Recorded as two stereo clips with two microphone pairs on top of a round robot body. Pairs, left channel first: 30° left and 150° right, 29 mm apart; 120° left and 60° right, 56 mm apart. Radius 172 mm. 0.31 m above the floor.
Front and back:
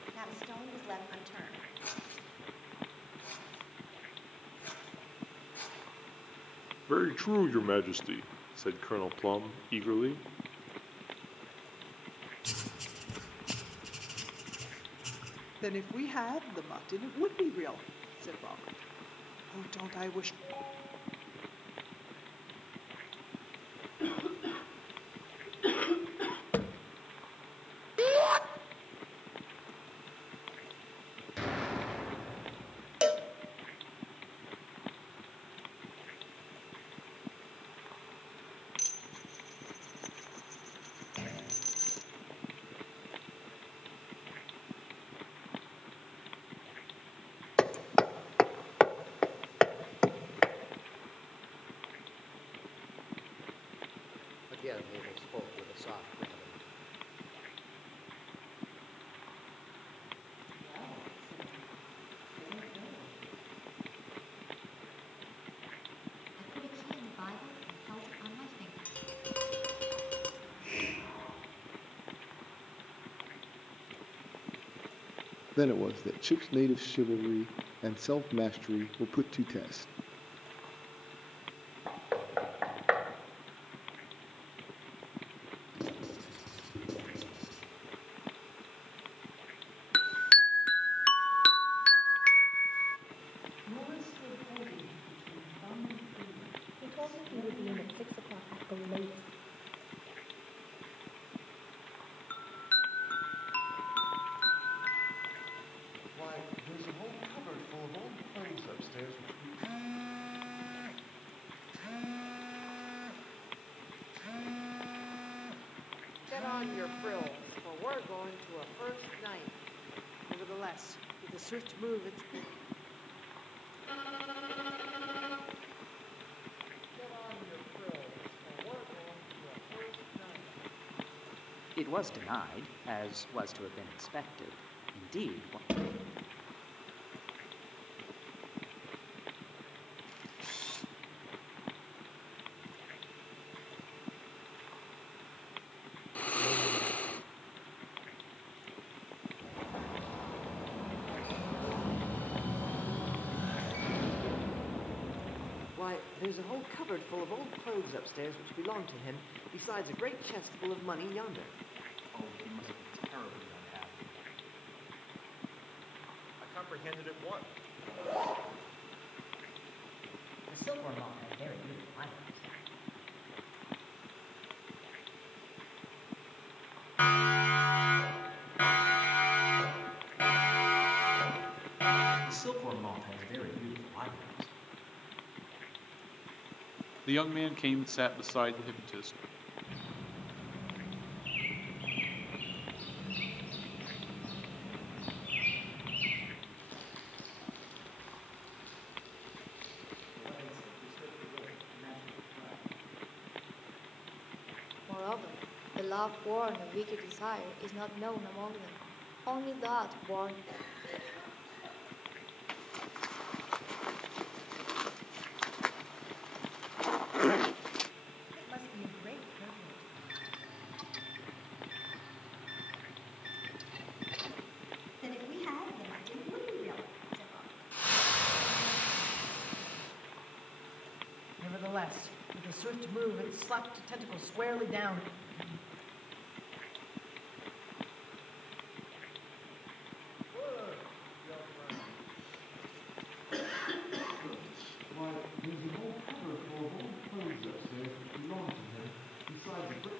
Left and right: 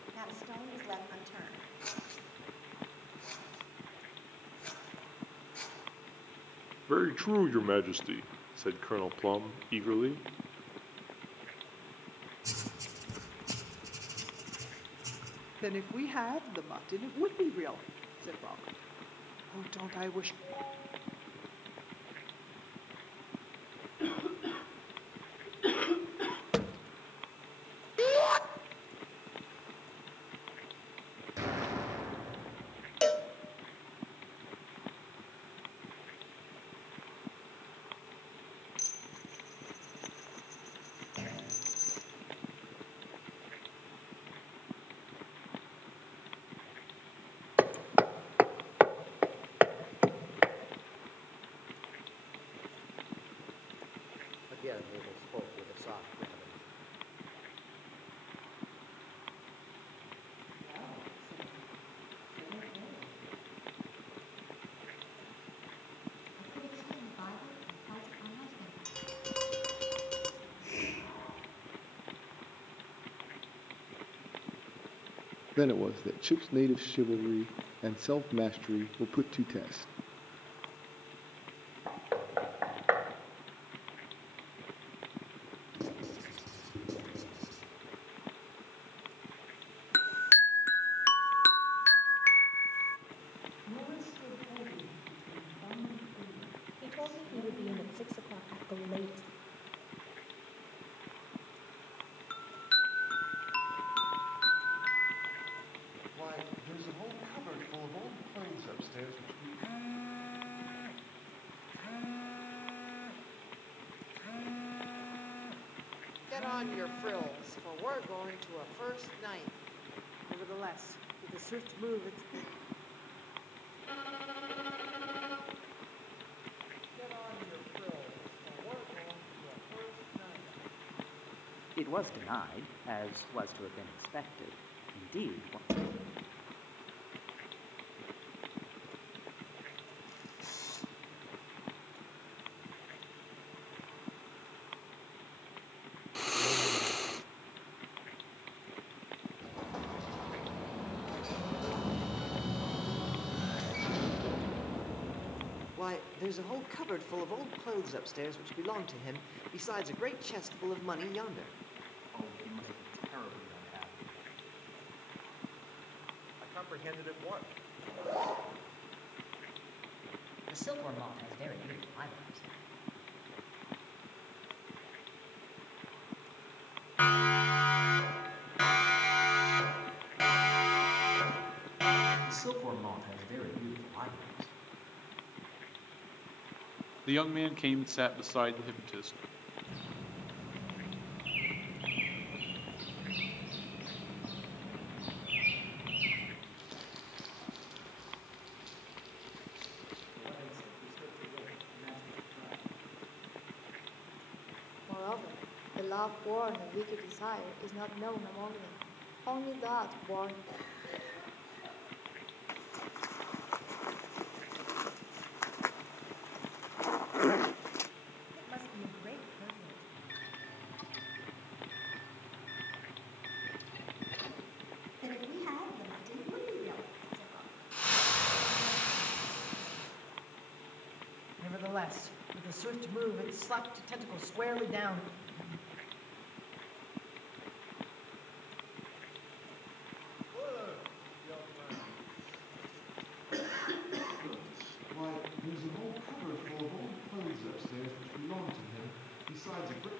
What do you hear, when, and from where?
0.1 s a woman speaking: 80° right, 4.5 m
1.8 s scissors: 50° left, 8.5 m
6.9 s a man speaking: 15° right, 0.9 m
12.4 s writing: 65° right, 5.5 m
15.6 s a woman speaking: 15° right, 1.3 m
20.4 s a ringtone: 110° left, 9.5 m
24.0 s a cough: 55° left, 1.3 m
26.5 s a thud: 20° left, 0.6 m
28.0 s a shout: 170° right, 1.8 m
31.4 s an explosion: 50° right, 9.5 m
33.0 s a cowbell: 160° right, 1.9 m
38.8 s dishes clattering: 125° left, 2.0 m
41.2 s a clunk: 25° right, 6.5 m
47.6 s hammering: 20° right, 0.9 m
54.5 s a man speaking: 55° right, 2 m
60.5 s a woman speaking: 60° right, 8 m
66.4 s a woman speaking: 115° left, 5 m
68.8 s tapping: 45° left, 2 m
70.4 s a hiss: 85° left, 6 m
75.6 s a man speaking: 55° right, 0.8 m
81.9 s knocking: 90° right, 2 m
85.8 s writing: 70° right, 5 m
89.9 s a chime: 85° left, 0.8 m
93.7 s a woman speaking: 100° left, 4 m
96.8 s a woman speaking: 150° right, 2 m
102.3 s a chime: 50° left, 0.7 m
106.2 s a man speaking: straight ahead, 3.5 m
109.6 s a phone buzzing: 175° left, 1.1 m
116.3 s a woman speaking: 35° left, 1.9 m
120.3 s a man speaking: 80° right, 1.2 m
122.3 s a cough: 75° left, 6.5 m
123.8 s a violin: 60° left, 3.5 m
127.0 s a woman speaking: 10° right, 2.5 m
131.8 s a man speaking: 110° left, 1.4 m
135.7 s a thud: 95° right, 5.5 m
140.1 s a camera shutter: 100° left, 2.5 m
146.2 s snoring: 25° left, 0.9 m
149.4 s an explosion: 20° left, 5 m
155.8 s a man speaking: 40° left, 1.4 m
162.1 s a man speaking: 110° right, 3.5 m
166.4 s a man speaking: 40° right, 2.5 m
167.9 s a zipper: 65° right, 4.5 m
170.5 s a man speaking: 20° left, 3.5 m
177.0 s a siren: 60° left, 5.5 m; by 182.2 s 20° left, 11 m
182.2 s a man speaking: 55° right, 4.5 m
187.1 s a man speaking: 25° right, 1.3 m
189.7 s a bird: straight ahead, 3.5 m
196.4 s crumpling: 20° left, 6.5 m
200.2 s a man speaking: 80° right, 7.5 m
204.9 s a woman speaking: 130° left, 2.0 m
210.5 s a cough: 110° left, 9 m
212.5 s a zipper: 105° left, 0.5 m
218.4 s a woman speaking: 105° right, 3 m
219.9 s a microwave: 175° left, 2.5 m
225.0 s a woman speaking: 55° right, 5.5 m
227.7 s a splash: 50° left, 6.5 m
231.4 s a man speaking: 110° right, 2.5 m
235.1 s a drawer: 65° right, 2.5 m
240.3 s a man speaking: 20° left, 3 m
241.7 s a cough: 40° right, 5.5 m
244.9 s a man speaking: 35° left, 4 m